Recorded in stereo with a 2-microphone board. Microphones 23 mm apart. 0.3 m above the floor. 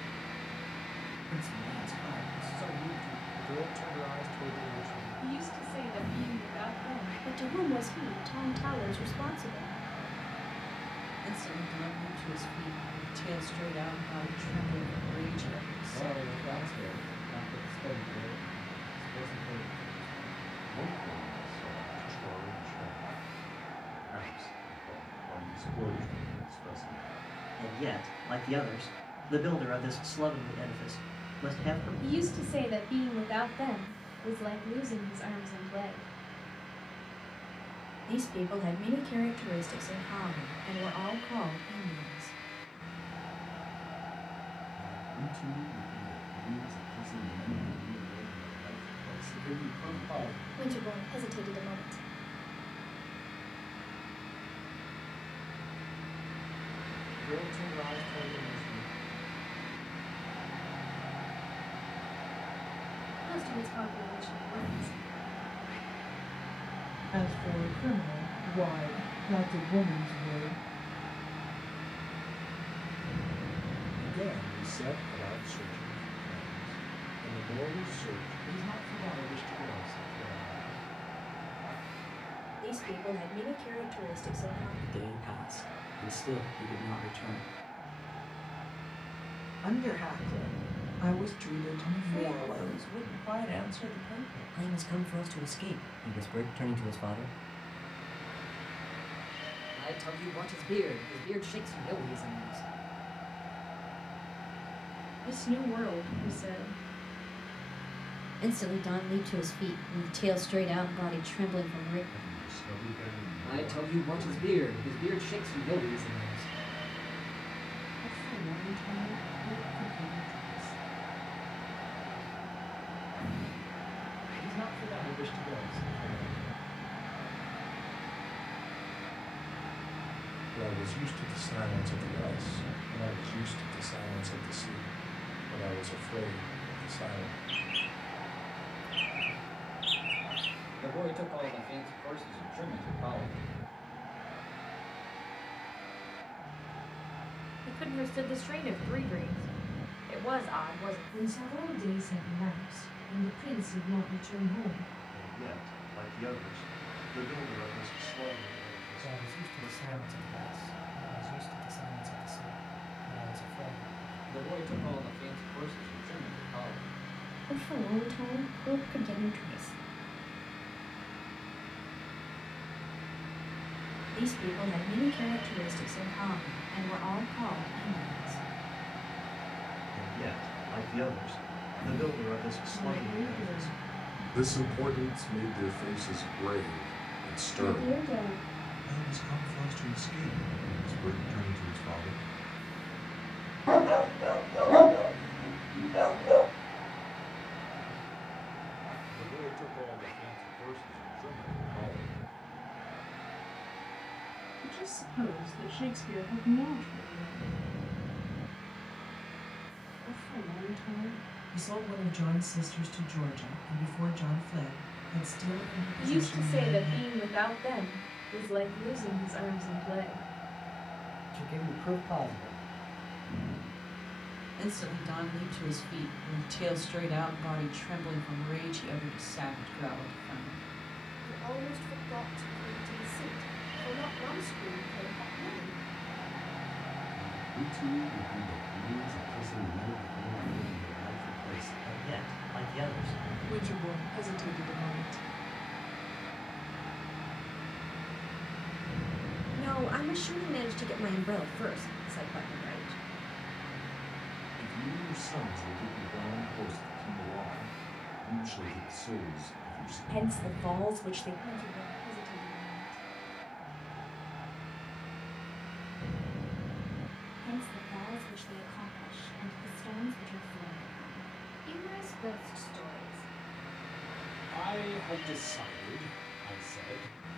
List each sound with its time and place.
1.3 s a man speaking: 20° right (ahead or behind), 1.9 m
3.4 s a man speaking: 5° left (ahead or behind), 1.0 m
5.2 s a woman speaking: 55° left (ahead or behind), 2.5 m
7.2 s a woman speaking: 10° right (ahead or behind), 0.9 m
11.2 s a woman speaking: 10° left (ahead or behind), 1.2 m
15.9 s a man speaking: 35° left (ahead or behind), 1.8 m
20.7 s a man speaking: 35° right (ahead or behind), 1.7 m
27.6 s a man speaking: 15° right (ahead or behind), 1.5 m
32.0 s a woman speaking: 40° right (ahead or behind), 1.6 m
38.1 s a woman speaking: 5° right (ahead or behind), 1.6 m
44.8 s a man speaking: 55° left (ahead or behind), 2 m
49.2 s a man speaking: 40° right (ahead or behind), 1.7 m
50.6 s a woman speaking: 20° right (ahead or behind), 1.0 m
57.2 s a man speaking: 35° right (ahead or behind), 1.7 m
63.2 s a woman speaking: 30° left (ahead or behind), 2.5 m
67.1 s a woman speaking: 45° right (ahead or behind), 1.2 m
74.0 s a man speaking: 35° left (ahead or behind), 3 m
78.4 s a man speaking: 30° left (ahead or behind), 2.5 m
82.6 s a woman speaking: 20° right (ahead or behind), 0.9 m
84.8 s a man speaking: 60° left (ahead or behind), 2 m
89.6 s a woman speaking: 30° left (ahead or behind), 1.1 m
91.8 s a woman speaking: 55° left (ahead or behind), 2.5 m
94.5 s a man speaking: 15° left (ahead or behind), 1.3 m
99.8 s a man speaking: centre (ahead or behind), 1.0 m
105.2 s a woman speaking: 55° left (ahead or behind), 3 m
108.4 s a woman speaking: 20° left (ahead or behind), 0.9 m
112.1 s a man speaking: 25° left (ahead or behind), 1.6 m
113.4 s a man speaking: 40° left (ahead or behind), 3.5 m
118.0 s a woman speaking: 25° left (ahead or behind), 2 m
124.4 s a man speaking: 5° right (ahead or behind), 2.0 m
130.6 s a man speaking: centre (ahead or behind), 1.3 m
137.5 s a bird: centre (ahead or behind), 0.8 m
140.8 s a man speaking: 30° right (ahead or behind), 1.7 m
147.7 s a woman speaking: 15° left (ahead or behind), 1.0 m
151.1 s a woman speaking: 55° left (ahead or behind), 2.5 m
155.1 s a man speaking: 40° left (ahead or behind), 1.3 m
159.0 s a man speaking: 15° right (ahead or behind), 1.2 m
164.3 s a man speaking: 40° left (ahead or behind), 1.9 m
167.5 s a woman speaking: 30° right (ahead or behind), 1.6 m
174.1 s a woman speaking: 50° left (ahead or behind), 2.5 m
179.9 s a man speaking: 35° left (ahead or behind), 2.5 m
182.7 s a woman speaking: 40° left (ahead or behind), 3.5 m
184.3 s a man speaking: 20° right (ahead or behind), 1.2 m
187.6 s a woman speaking: 35° left (ahead or behind), 1.4 m
188.9 s a man speaking: 35° left (ahead or behind), 1.3 m
193.7 s a dog barking: 5° left (ahead or behind), 1.1 m
199.1 s a man speaking: 10° right (ahead or behind), 0.9 m
204.6 s a woman speaking: 40° right (ahead or behind), 2 m
210.1 s a woman speaking: 35° right (ahead or behind), 1.8 m
211.5 s a woman speaking: 5° right (ahead or behind), 2.5 m
216.0 s a woman speaking: 50° left (ahead or behind), 3.5 m
221.3 s a man speaking: 10° left (ahead or behind), 1.5 m
224.6 s a woman speaking: 5° right (ahead or behind), 2 m
231.2 s a woman speaking: 20° left (ahead or behind), 1.2 m
237.2 s a man speaking: 40° left (ahead or behind), 2.5 m
241.8 s a man speaking: 10° right (ahead or behind), 2.5 m
243.5 s a woman speaking: 20° right (ahead or behind), 0.9 m
249.6 s a woman speaking: 35° left (ahead or behind), 1.0 m
254.6 s a man speaking: 5° right (ahead or behind), 1.7 m
260.1 s a woman speaking: 35° left (ahead or behind), 1.4 m
261.4 s a woman speaking: 55° left (ahead or behind), 3.5 m
267.4 s a woman speaking: 35° left (ahead or behind), 2.5 m
271.6 s a woman speaking: 25° left (ahead or behind), 1.1 m
274.5 s a man speaking: 50° left (ahead or behind), 3 m